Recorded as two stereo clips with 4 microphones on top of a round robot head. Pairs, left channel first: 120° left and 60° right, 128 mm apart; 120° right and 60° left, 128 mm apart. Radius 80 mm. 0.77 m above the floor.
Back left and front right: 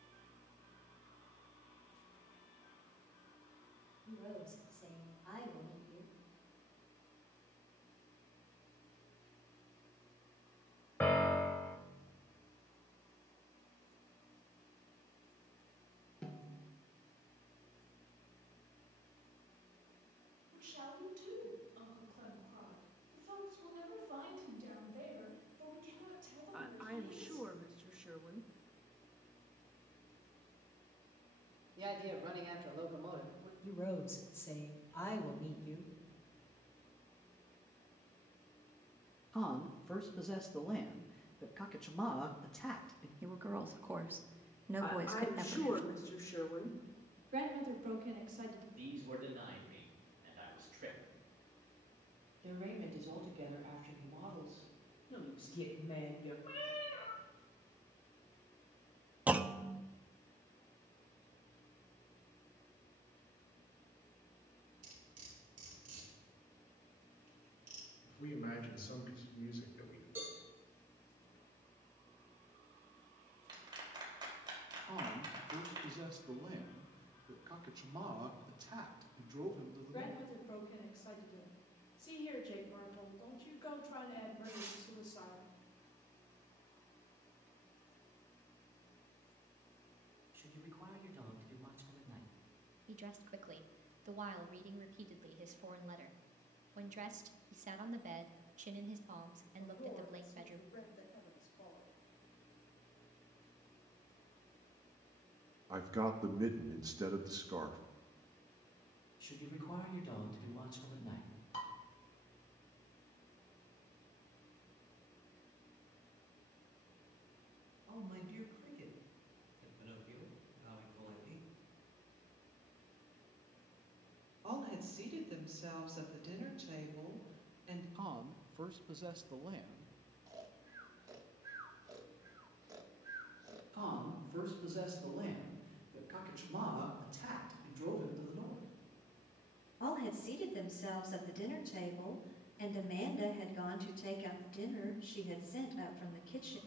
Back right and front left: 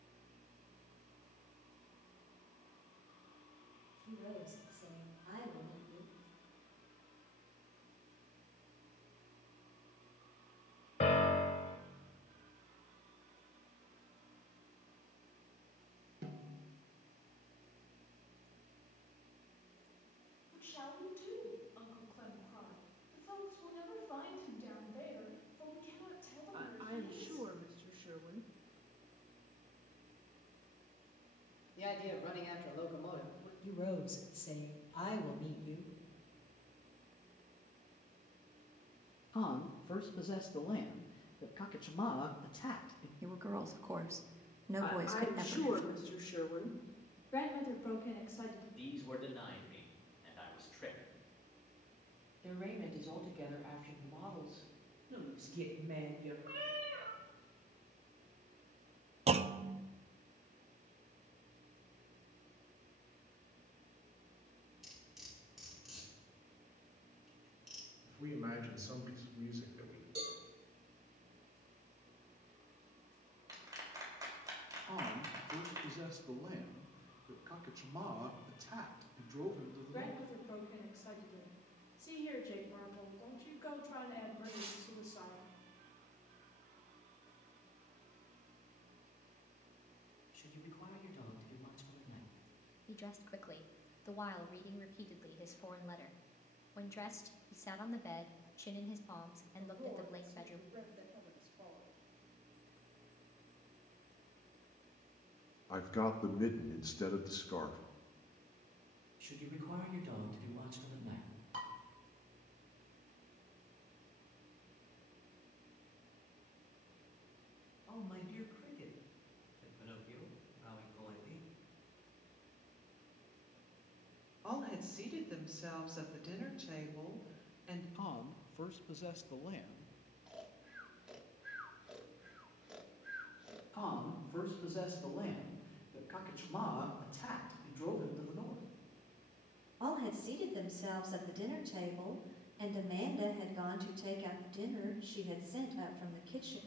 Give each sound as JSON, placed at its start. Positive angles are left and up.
{"t": 4.0, "sound": "a woman speaking", "azimuth_deg": 35, "distance_m": 6.5}
{"t": 11.0, "sound": "a piano", "azimuth_deg": -165, "distance_m": 1.0}
{"t": 16.2, "sound": "a snare drum", "azimuth_deg": 40, "distance_m": 2.5}
{"t": 20.5, "sound": "a woman speaking", "azimuth_deg": -45, "distance_m": 7.0}
{"t": 26.5, "sound": "a woman speaking", "azimuth_deg": 20, "distance_m": 1.1}
{"t": 31.8, "sound": "a man speaking", "azimuth_deg": -105, "distance_m": 1.9}
{"t": 33.6, "sound": "a woman speaking", "azimuth_deg": -170, "distance_m": 2.5}
{"t": 39.3, "sound": "a man speaking", "azimuth_deg": -155, "distance_m": 1.0}
{"t": 43.2, "sound": "a woman speaking", "azimuth_deg": 5, "distance_m": 1.1}
{"t": 44.8, "sound": "a woman speaking", "azimuth_deg": -175, "distance_m": 2.5}
{"t": 47.3, "sound": "a woman speaking", "azimuth_deg": -50, "distance_m": 2.5}
{"t": 48.8, "sound": "a man speaking", "azimuth_deg": -35, "distance_m": 7.0}
{"t": 52.4, "sound": "a woman speaking", "azimuth_deg": -20, "distance_m": 5.0}
{"t": 55.1, "sound": "a woman speaking", "azimuth_deg": 75, "distance_m": 4.0}
{"t": 56.4, "sound": "a cat meowing", "azimuth_deg": 75, "distance_m": 2.5}
{"t": 59.3, "sound": "a clunk", "azimuth_deg": 20, "distance_m": 0.5}
{"t": 64.8, "sound": "cutlery clinking", "azimuth_deg": -30, "distance_m": 5.0}
{"t": 68.0, "sound": "a man speaking", "azimuth_deg": 120, "distance_m": 5.0}
{"t": 70.2, "sound": "a cowbell", "azimuth_deg": 15, "distance_m": 5.5}
{"t": 73.5, "sound": "a clap", "azimuth_deg": -5, "distance_m": 4.0}
{"t": 74.8, "sound": "a man speaking", "azimuth_deg": 0, "distance_m": 2.0}
{"t": 79.9, "sound": "a woman speaking", "azimuth_deg": 180, "distance_m": 4.0}
{"t": 84.4, "sound": "tearing paper", "azimuth_deg": 10, "distance_m": 1.8}
{"t": 90.3, "sound": "a man speaking", "azimuth_deg": -130, "distance_m": 3.0}
{"t": 92.9, "sound": "a woman speaking", "azimuth_deg": -55, "distance_m": 1.2}
{"t": 99.6, "sound": "a woman speaking", "azimuth_deg": 105, "distance_m": 4.0}
{"t": 105.7, "sound": "a man speaking", "azimuth_deg": -90, "distance_m": 1.0}
{"t": 109.2, "sound": "a man speaking", "azimuth_deg": 65, "distance_m": 4.5}
{"t": 111.5, "sound": "dishes clattering", "azimuth_deg": 85, "distance_m": 3.0}
{"t": 117.9, "sound": "a man speaking", "azimuth_deg": -45, "distance_m": 4.0}
{"t": 124.4, "sound": "a woman speaking", "azimuth_deg": -20, "distance_m": 3.0}
{"t": 128.0, "sound": "a man speaking", "azimuth_deg": -105, "distance_m": 0.7}
{"t": 130.3, "sound": "snoring", "azimuth_deg": -20, "distance_m": 1.2}
{"t": 133.7, "sound": "a man speaking", "azimuth_deg": -45, "distance_m": 5.5}
{"t": 139.8, "sound": "a woman speaking", "azimuth_deg": 110, "distance_m": 6.0}